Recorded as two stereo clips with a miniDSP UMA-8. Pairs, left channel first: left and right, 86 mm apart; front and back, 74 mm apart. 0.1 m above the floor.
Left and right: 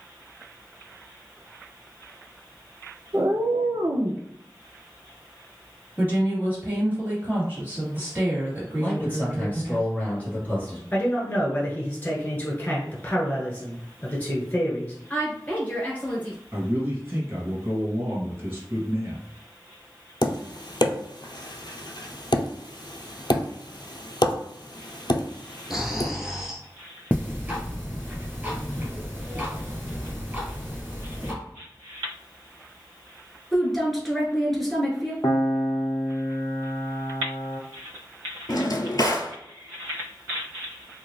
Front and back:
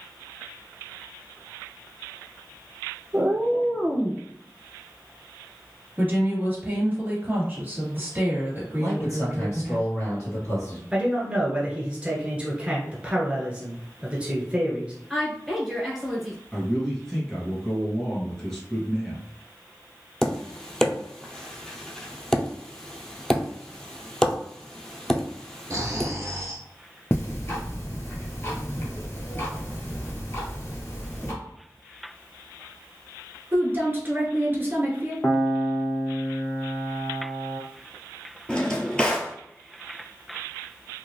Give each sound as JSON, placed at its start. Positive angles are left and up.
{"t": 3.1, "sound": "a cat meowing", "azimuth_deg": -125, "distance_m": 0.7}
{"t": 6.0, "sound": "a woman speaking", "azimuth_deg": -135, "distance_m": 2.0}
{"t": 8.8, "sound": "a man speaking", "azimuth_deg": 25, "distance_m": 1.9}
{"t": 10.9, "sound": "a man speaking", "azimuth_deg": 130, "distance_m": 1.1}
{"t": 15.1, "sound": "a woman speaking", "azimuth_deg": 90, "distance_m": 1.3}
{"t": 16.5, "sound": "a man speaking", "azimuth_deg": -75, "distance_m": 1.4}
{"t": 20.2, "sound": "tapping", "azimuth_deg": 80, "distance_m": 0.6}
{"t": 25.7, "sound": "snoring", "azimuth_deg": -175, "distance_m": 0.8}
{"t": 27.1, "sound": "ticking", "azimuth_deg": -35, "distance_m": 1.3}
{"t": 33.5, "sound": "a woman speaking", "azimuth_deg": 175, "distance_m": 1.2}
{"t": 35.2, "sound": "a piano", "azimuth_deg": 60, "distance_m": 0.7}
{"t": 38.5, "sound": "a drawer", "azimuth_deg": 75, "distance_m": 0.6}